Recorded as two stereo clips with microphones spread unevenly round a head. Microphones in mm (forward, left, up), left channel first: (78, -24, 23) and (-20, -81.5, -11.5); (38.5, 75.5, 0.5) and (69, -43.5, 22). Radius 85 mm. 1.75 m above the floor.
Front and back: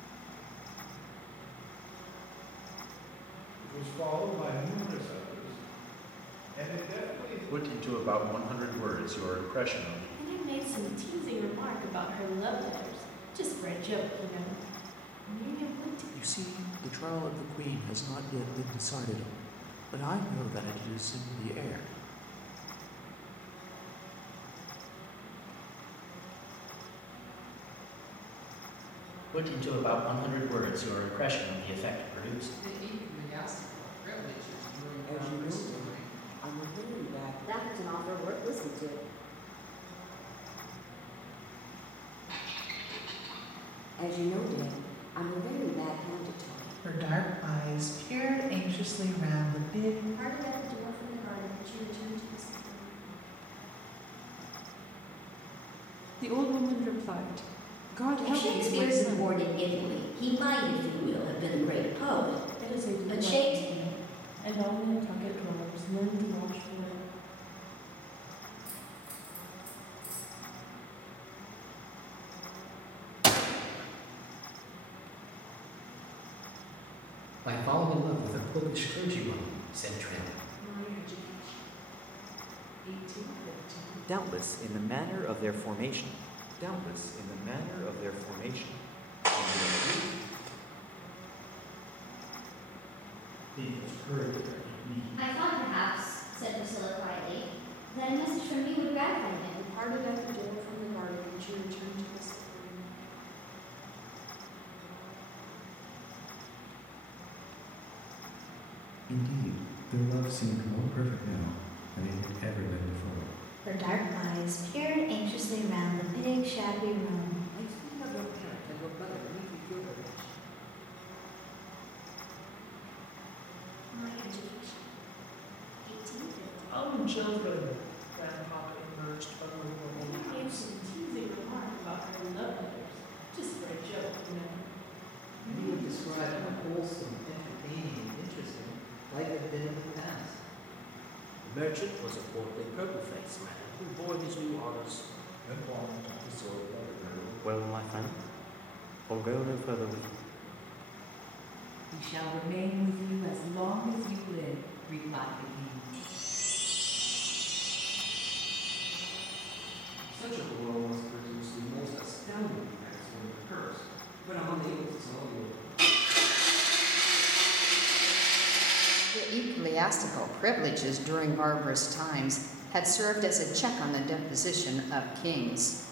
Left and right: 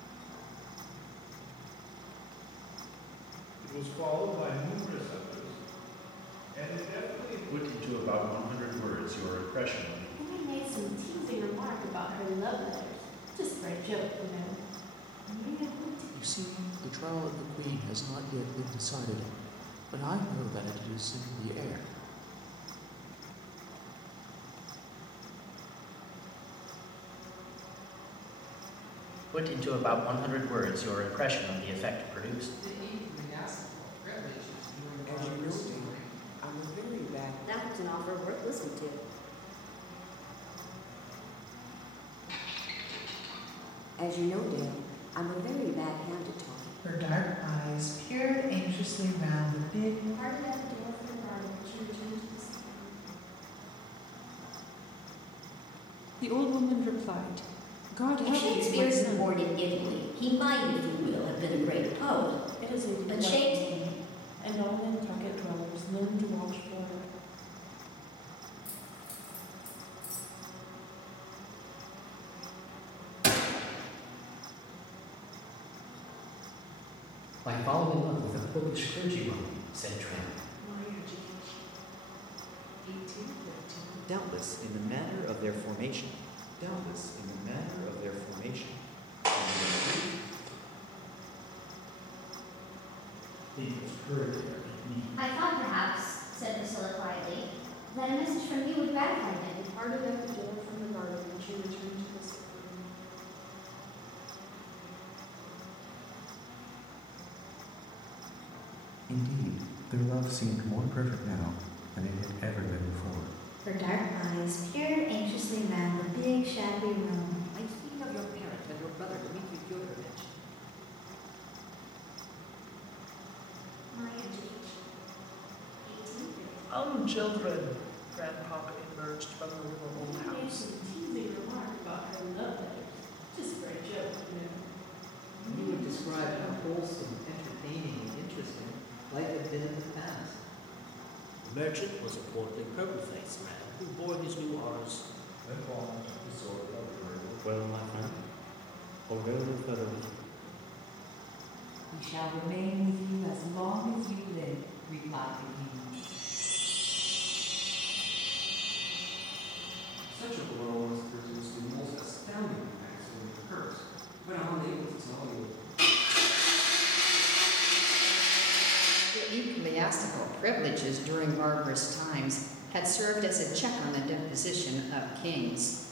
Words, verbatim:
It was followed by numerous others, and it definitely put into about one hundred words your impression on me. And you made some teasing remark about her love letters, just for a joke, you know. You see, the trial of the Queen has not yet been decided on, but I know that it is in the air. Put into about one hundred words your impression on the effect produced. The ecclesiastical privilege is doing well. As you know, Dave, I'm hearing that that's an offer worth listening to. As you know, Dave, I'm a very bad hand at talking. Her dark eyes peered anxiously round the big, hardly at the door from the garden when she returned to the city. The old woman replied, God help you. If Shakespeare is born in Italy, he might, if you will, have been a great poet. It is a but Shakespeare, and all men pocket dwellers learn to watch for her. By falling in love with a Popish clergywoman, said Trent. My education. eighteen fifteen. Doubtless in the manner of their formation. Doubtless in the manner of their formation. I thought perhaps, said Priscilla quietly, that a message from you would gratify him. He parted at the door from the garden and she returned to the city. Indeed, their love seemed more perfect now than it had ever been before. Her dark eyes peered anxiously round the big, shadowy room. I'm speaking of your parent and your brother, Dmitri Fyodorovich. My education. eighteen fifty. Our children, Grandpapa emerged from the little old house. He made some teasing remark about her love letters, just for a joke, you know. You would describe how wholesome, entertaining, and interesting life had been in the past. The merchant was a portly, purple-faced man who bore his new honors and belonged to the sort of other. Well, my friend, or go no further with you. We shall remain with you as long as you live, replied the king. Such a blow must produce the most astounding effects when it occurs, but I'm unable to tell you. The ecclesiastical privileges during barbarous times had served as a check on the deposition of kings.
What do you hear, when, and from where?
3.6 s a man speaking: 60° left, 1.0 m; by 7.4 s 150° left, 3 m
7.5 s a man speaking: 95° right, 0.8 m
10.2 s a woman speaking: 155° right, 1.2 m
16.1 s a woman speaking: 25° right, 0.6 m
29.3 s a man speaking: 20° left, 1.2 m
32.6 s a woman speaking: 165° left, 1.8 m
35.1 s a woman speaking: 90° left, 0.8 m
37.5 s a woman speaking: 125° left, 0.7 m
42.3 s a squeak: 115° left, 1.0 m
44.0 s a woman speaking: 35° left, 0.7 m
46.8 s a woman speaking: 155° left, 1.2 m
50.0 s a woman speaking: 170° left, 1.9 m
56.2 s a woman speaking: 95° left, 0.6 m
58.2 s a woman speaking: 75° left, 1.9 m
62.6 s a woman speaking: 80° left, 1.5 m
68.7 s keys jangling: 100° left, 2 m
73.2 s a gunshot: 105° right, 1.6 m
77.5 s a man speaking: straight behind, 1.1 m
80.6 s a woman speaking: 100° left, 3 m
84.1 s a man speaking: 70° right, 0.5 m
86.6 s a man speaking: 70° right, 0.9 m
89.2 s a crack: 75° right, 1.5 m
93.6 s a man speaking: 145° left, 2.5 m
95.2 s a woman speaking: 50° left, 2 m
99.6 s a woman speaking: 170° right, 1.1 m
109.1 s a man speaking: 40° left, 1.0 m
113.7 s a woman speaking: 150° left, 1.5 m
117.5 s a man speaking: 10° left, 0.7 m
123.9 s a woman speaking: 175° left, 1.4 m
126.7 s a woman speaking: 20° left, 1.2 m
130.0 s a woman speaking: 140° left, 2 m
135.5 s a man speaking: 70° left, 0.9 m
141.4 s a man speaking: 105° left, 0.7 m
145.4 s a man speaking: 175° right, 1.4 m
147.4 s a man speaking: 70° right, 0.7 m
151.9 s a woman speaking: 170° left, 1.8 m
155.9 s a chime: 20° right, 0.5 m
160.1 s a man speaking: 75° left, 2.0 m
165.8 s a blender: 140° left, 1.6 m
169.1 s a woman speaking: 80° right, 0.7 m